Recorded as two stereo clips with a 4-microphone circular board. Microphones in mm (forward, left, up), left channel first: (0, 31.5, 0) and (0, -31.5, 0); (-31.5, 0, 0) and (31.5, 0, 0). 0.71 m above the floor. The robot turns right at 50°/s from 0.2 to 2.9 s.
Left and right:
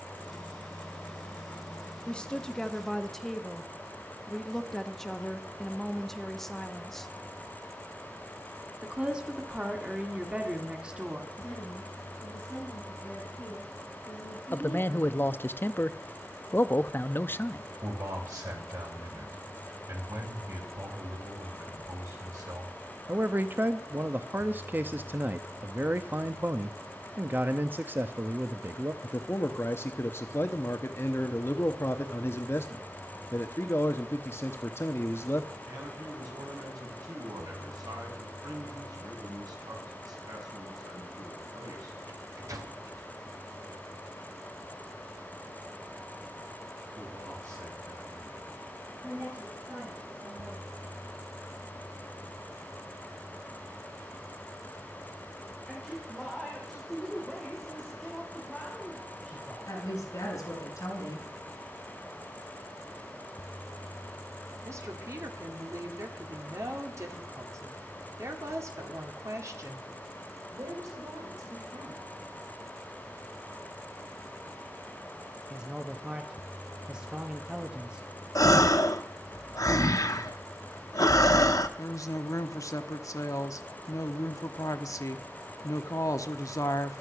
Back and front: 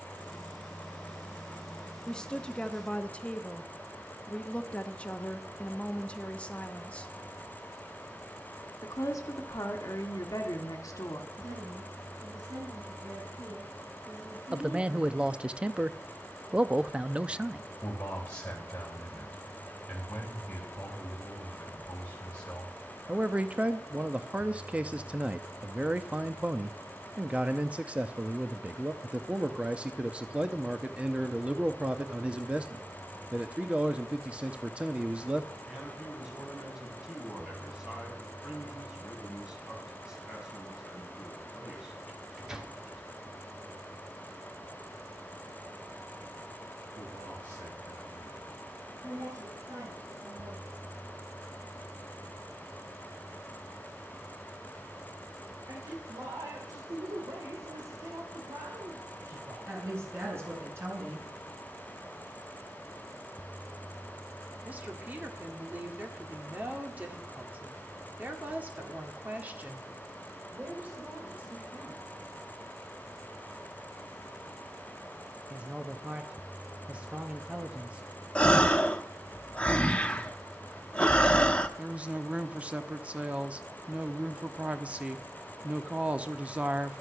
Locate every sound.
2.1 s a woman speaking: 120° left, 1.0 m; by 7.1 s 165° left, 1.0 m
8.8 s a woman speaking: 165° right, 1.9 m
11.4 s a woman speaking: 20° left, 8 m
14.5 s a man speaking: 60° left, 0.5 m
17.8 s a man speaking: 110° right, 3.5 m
23.1 s a man speaking: 55° right, 0.7 m
29.0 s a man speaking: 65° left, 0.8 m
35.5 s a man speaking: 80° right, 4.5 m
42.1 s a microwave: 80° right, 1.9 m
47.0 s a man speaking: 45° right, 9.5 m
49.0 s a woman speaking: 35° right, 7.5 m
55.7 s a man speaking: straight ahead, 3 m
59.7 s a woman speaking: 50° left, 6 m
64.7 s a woman speaking: 60° right, 2 m
70.5 s a woman speaking: 65° right, 2.5 m
75.5 s a man speaking: 35° right, 1.2 m
78.3 s a gasp: 110° left, 0.7 m
81.8 s a woman speaking: 65° left, 1.0 m